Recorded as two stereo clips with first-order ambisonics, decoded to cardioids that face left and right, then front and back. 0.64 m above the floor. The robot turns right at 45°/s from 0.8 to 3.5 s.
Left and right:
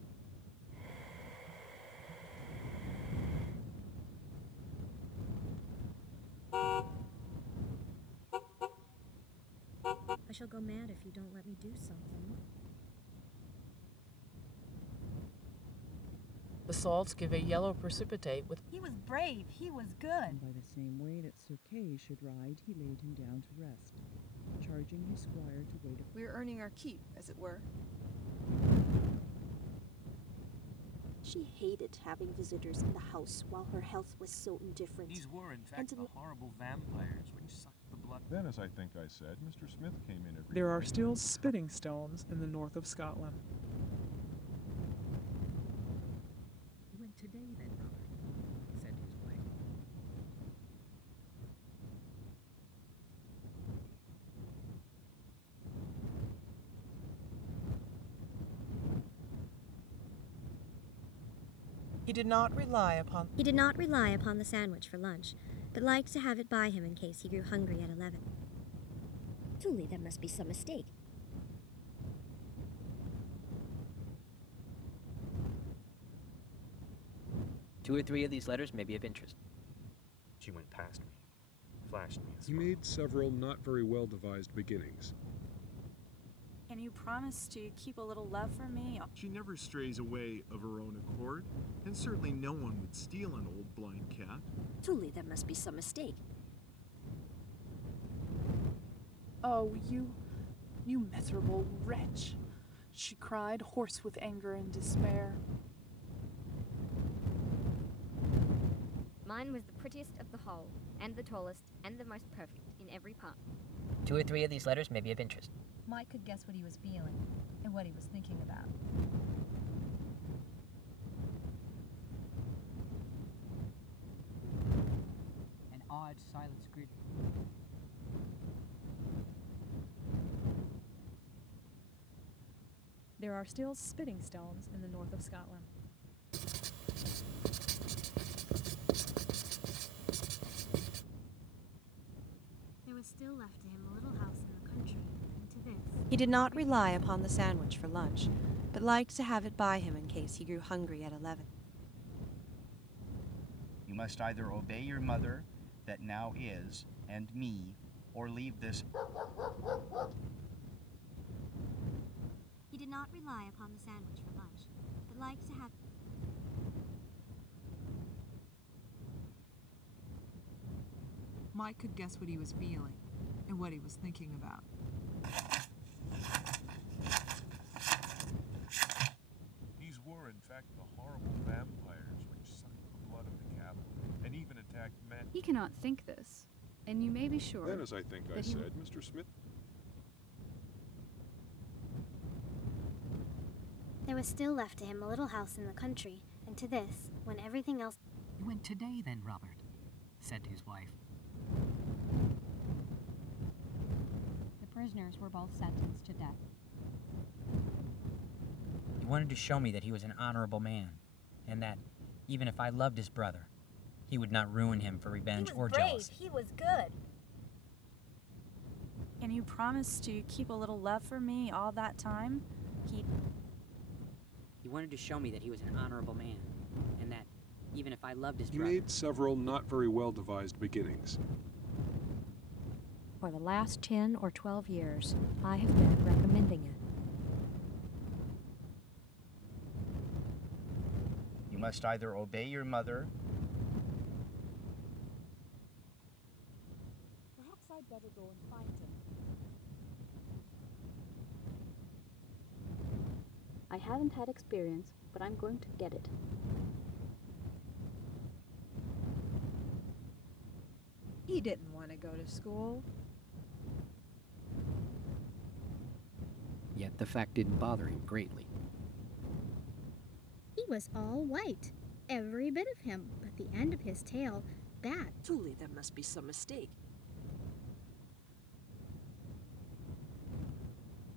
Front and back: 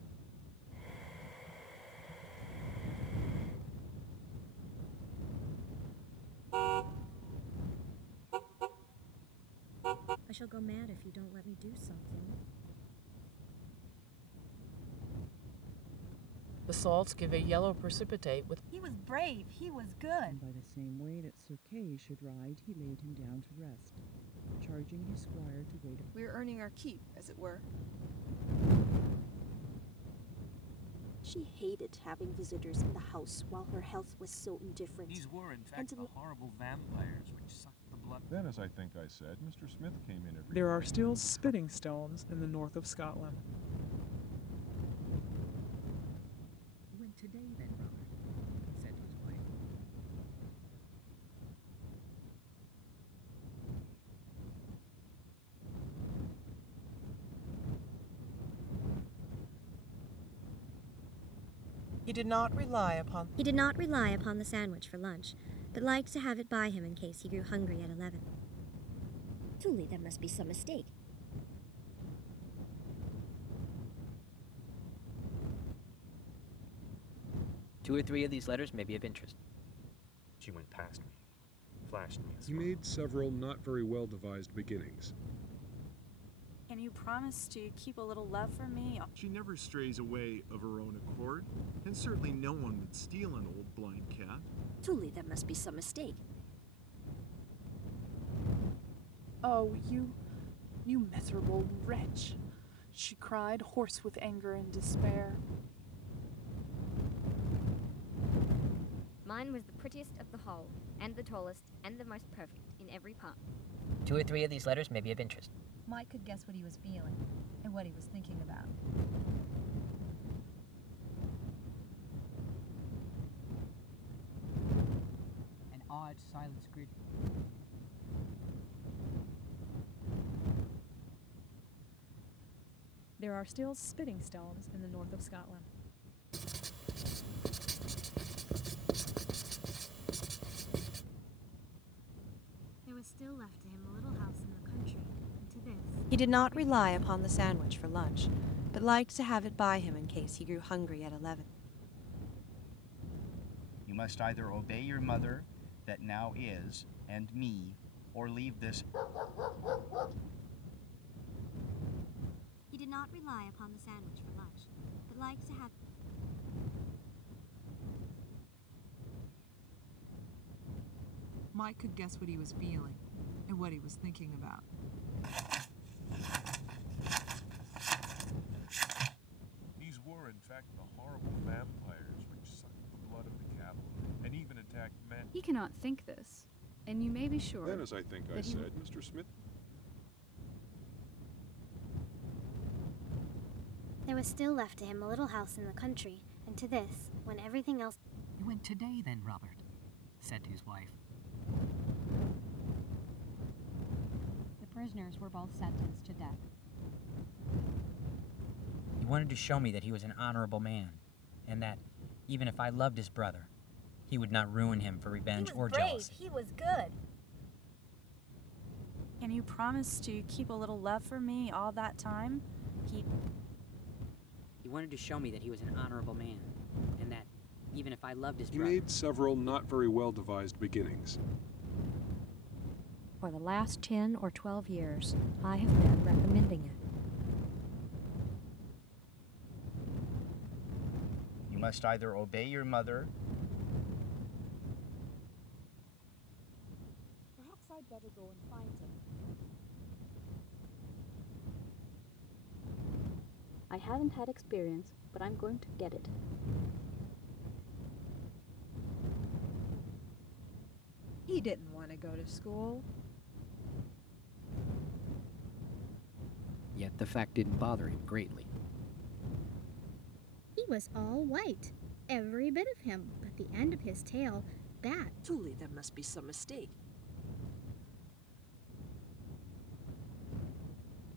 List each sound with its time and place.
6.5 s a car horn: 145° left
10.3 s a woman speaking: 175° right
16.7 s a woman speaking: straight behind
18.7 s a woman speaking: 140° left
20.3 s a woman speaking: 115° left
26.1 s a woman speaking: 165° right
31.2 s a woman speaking: 95° right
35.1 s a man speaking: 25° left
38.3 s a man speaking: 135° left
40.5 s a woman speaking: 5° right
46.9 s a man speaking: 175° left
62.1 s a woman speaking: 100° right
63.4 s a woman speaking: 115° left
69.6 s a woman speaking: 155° left
77.8 s a man speaking: 40° left
80.4 s a man speaking: 45° left
82.5 s a man speaking: 105° left
86.7 s a woman speaking: 5° right
89.2 s a man speaking: 170° left
94.8 s a woman speaking: 130° left
99.4 s a woman speaking: 175° right
109.2 s a woman speaking: 5° left
114.1 s a man speaking: 135° right
115.9 s a woman speaking: 120° left
125.7 s a man speaking: 55° left
133.2 s a woman speaking: 15° left
136.3 s writing: 110° right
142.9 s a woman speaking: 90° left
146.1 s a woman speaking: 15° right
153.9 s a man speaking: 10° right
158.9 s a dog barking: 30° left
162.7 s a woman speaking: straight ahead
171.5 s a woman speaking: 170° left
175.2 s scissors: 115° right
179.8 s a man speaking: 20° left
185.3 s a woman speaking: 105° right
187.6 s a man speaking: 145° left
194.1 s a woman speaking: 155° left
198.4 s a man speaking: 165° right
204.6 s a woman speaking: 90° left
209.0 s a man speaking: 40° left
215.4 s a woman speaking: 110° left
219.2 s a woman speaking: 135° right
224.6 s a man speaking: 45° right
228.5 s a man speaking: 20° right
233.2 s a woman speaking: 115° left
241.5 s a man speaking: straight ahead
247.4 s a woman speaking: 85° left
253.7 s a woman speaking: 45° left
261.3 s a woman speaking: 35° left
266.8 s a man speaking: 40° right
270.6 s a woman speaking: 160° left
275.2 s a woman speaking: 110° right